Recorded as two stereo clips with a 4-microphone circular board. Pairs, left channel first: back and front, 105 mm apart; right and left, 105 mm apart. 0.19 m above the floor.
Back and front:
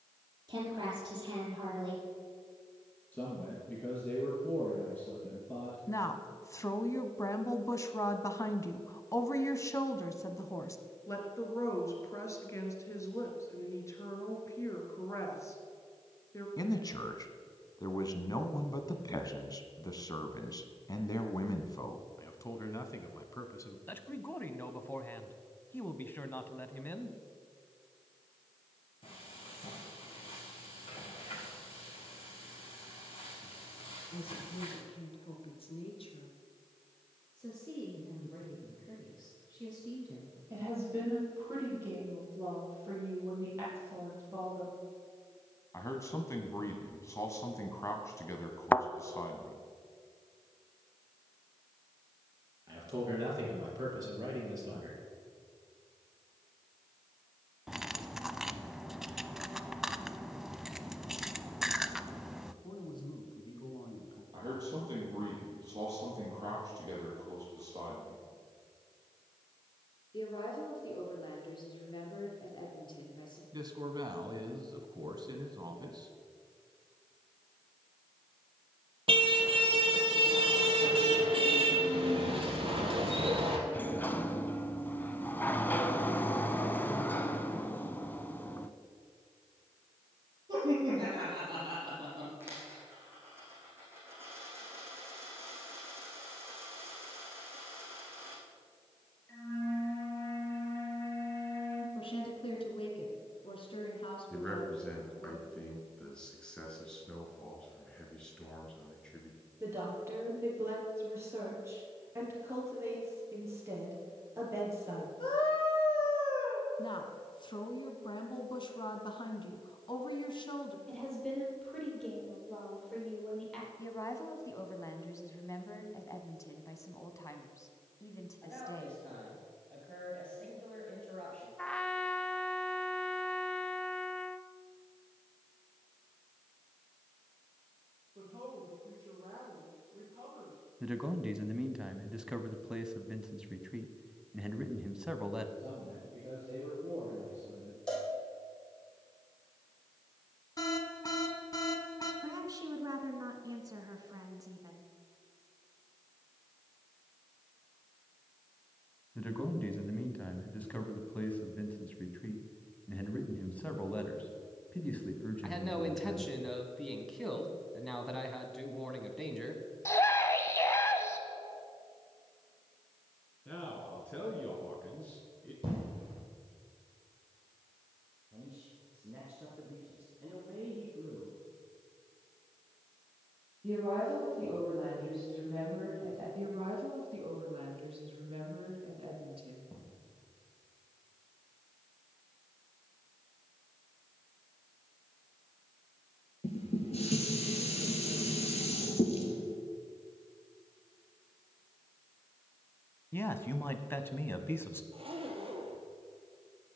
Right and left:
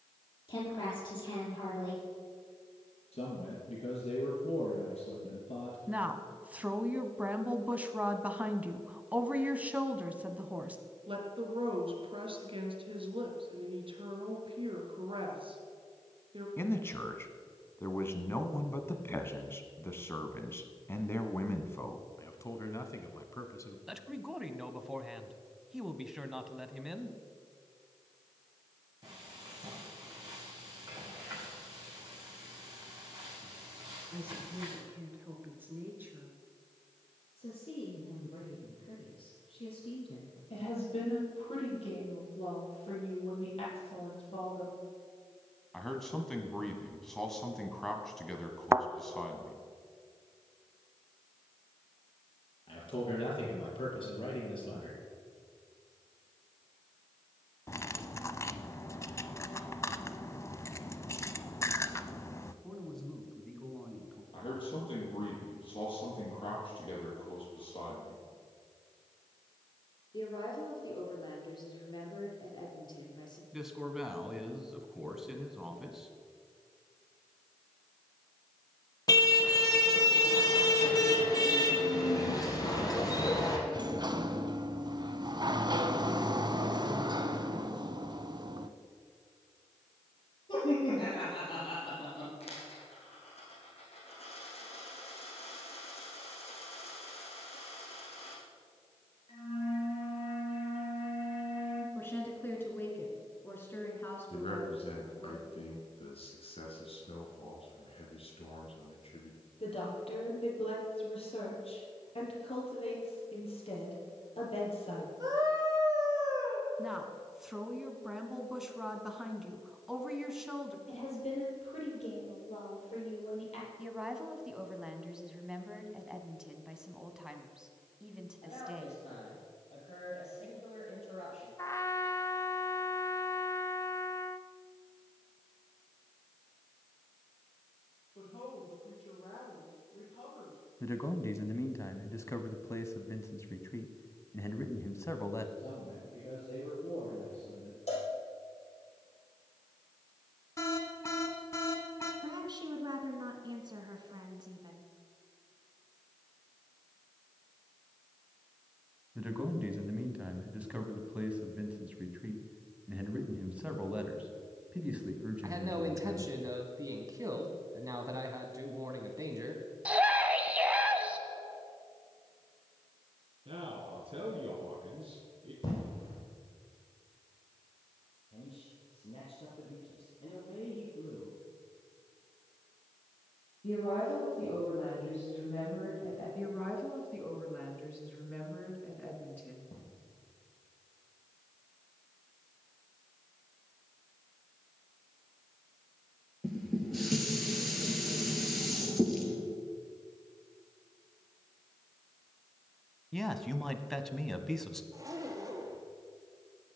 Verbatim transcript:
Kemp grasped his hand heartily. Some went because they were poor, Isolde, and thought, "Now, throw your bramble-bush rod behind you, over your shoulder," said the horse. "Let the rose press against his lips in an eternal pure caress." There... In the church, there was no one but the peasants, the servants, and their womenfolk. I have told her nothing of my purpose. Of... Let Grigori know beforehand. He will be sure not to let him in. I really can't help its nature. Succeeding to him worthy and courteous, she esteemed him. It has been a pretty game of love for you and the excellent Valdo. I heard something breathing, saw something crouched together close beside me. I have told her nothing of my purpose in writing this letter. I heard something breathing, saw something crouched together close beside me. The arrival of the Overlanders is remembered at Edmonton by... D'Escorval is, of course, in his office. For Chanticleer to waken, or stirring house we represent great fame, the successive snowfalls from heavy storms on the tribute. The doctor neglects research and cultivates instead a bedside. Now, throw your bramble-bush rod behind you, over your shoulder. It has been a pretty game of love for you and the... The arrival of the Overlanders is remembered at Edmonton by some old-timers, even to this About day. About this time occurred a singular interruption. But ho, the creature rallied, recovered. The Dragondes, in the meantime, had discovered the place of Vincent's retreat, and had written him several letters. Some went because they were poor, Isolde. Perhaps she would rather not answer her friends, even. The Dragondes, in the meantime, had discovered the place of Vincent's retreat, and had written him several letters, piteously urging him... I had no intention of being killed, and now that I had due warning of danger... Now, I'll tell you, Hawkins, it... Finch snatched up the breeches, and away he flew. The arrival of the Overlanders is remembered at Ed- the arrival of the Overlanders is remembered at Edmonton. Yes, you might fetch me a piece of...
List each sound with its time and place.
0.5 s a woman speaking: 45° right, 6 m
3.1 s a man speaking: 105° right, 4 m
5.9 s a woman speaking: 155° left, 1.1 m
11.1 s a woman speaking: 120° left, 2.5 m
16.6 s a man speaking: 150° right, 1.3 m
22.2 s a man speaking: 135° right, 1.3 m
23.9 s a man speaking: 165° left, 1.0 m
29.0 s frying: 145° left, 5.5 m
34.1 s a woman speaking: 160° left, 2.5 m
37.4 s a woman speaking: 105° right, 3.5 m
40.5 s a woman speaking: 65° right, 7 m
45.7 s a man speaking: 175° right, 1.5 m
48.7 s a thud: 125° left, 0.6 m
52.7 s a man speaking: 55° right, 5.5 m
57.7 s cutlery clinking: 80° right, 0.6 m
62.6 s a man speaking: 175° right, 2 m
64.3 s a man speaking: 50° right, 6 m
70.1 s a woman speaking: 135° right, 4 m
73.5 s a man speaking: 5° left, 1.8 m
79.1 s a car horn: 35° right, 2.5 m
83.7 s a sliding door: 115° left, 0.7 m
90.5 s laughter: 45° right, 5.5 m
92.4 s a dropped coin: 65° right, 4.5 m
99.3 s a flute: 110° right, 4.5 m
102.0 s a woman speaking: 160° right, 3 m
104.3 s a man speaking: 100° right, 3.5 m
109.6 s a woman speaking: 65° right, 5 m
115.2 s a scream: 145° left, 4 m
116.8 s a woman speaking: 175° left, 1.9 m
120.9 s a woman speaking: 95° right, 6 m
123.8 s a woman speaking: 165° left, 1.6 m
128.4 s a man speaking: 100° right, 5.5 m
131.6 s a trumpet: 110° right, 0.6 m
138.2 s a woman speaking: 60° right, 7 m
140.8 s a man speaking: 75° right, 1.0 m
145.6 s a man speaking: 65° right, 6 m
147.9 s a cowbell: 95° right, 4 m
150.6 s an alarm: 140° right, 1.7 m
152.2 s a woman speaking: 50° left, 2 m
159.2 s a man speaking: 135° left, 1.6 m
165.4 s a man speaking: 95° left, 1.5 m
169.8 s a scream: 150° left, 1.4 m
173.4 s a man speaking: 105° left, 3 m
175.6 s an explosion: 45° right, 6.5 m
178.3 s a man speaking: 70° right, 3.5 m
183.6 s a woman speaking: 90° right, 7 m
186.3 s a woman speaking: 20° right, 2.5 m
189.7 s an explosion: 85° right, 5.5 m
196.4 s dishes clattering: straight behind, 2.5 m
203.1 s a man speaking: 175° right, 1.0 m
204.9 s a zipper: 30° left, 1.9 m